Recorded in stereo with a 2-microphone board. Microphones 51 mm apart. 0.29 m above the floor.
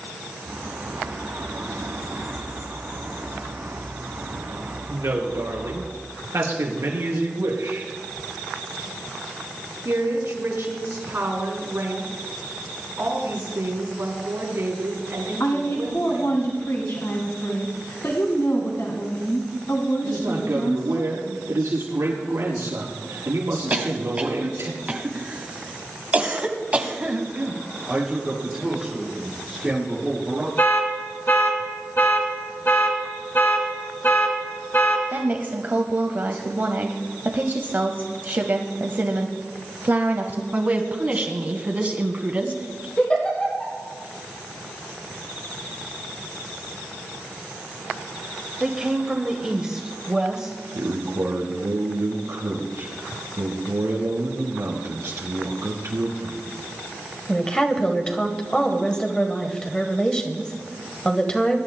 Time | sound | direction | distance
0.5 | a bird | 50° right (ahead or behind) | 5.5 m
4.9 | a woman speaking | 75° right (ahead or behind) | 4.5 m
9.8 | a woman speaking | 60° right (ahead or behind) | 6 m
15.4 | a woman speaking | 60° left (ahead or behind) | 2.5 m
20.0 | a man speaking | 70° right (ahead or behind) | 5.5 m
23.7 | a cough | 30° right (ahead or behind) | 1.6 m
27.9 | a man speaking | 10° right (ahead or behind) | 7.5 m
30.6 | an alarm | 45° left (ahead or behind) | 2.5 m
35.1 | a woman speaking | 40° right (ahead or behind) | 1.2 m
40.5 | a woman speaking | 30° right (ahead or behind) | 2.0 m
43.0 | a giggle | 20° left (ahead or behind) | 7 m
48.6 | a woman speaking | 15° right (ahead or behind) | 1.3 m
50.8 | a man speaking | 75° right (ahead or behind) | 4 m
57.3 | a woman speaking | 15° left (ahead or behind) | 1.5 m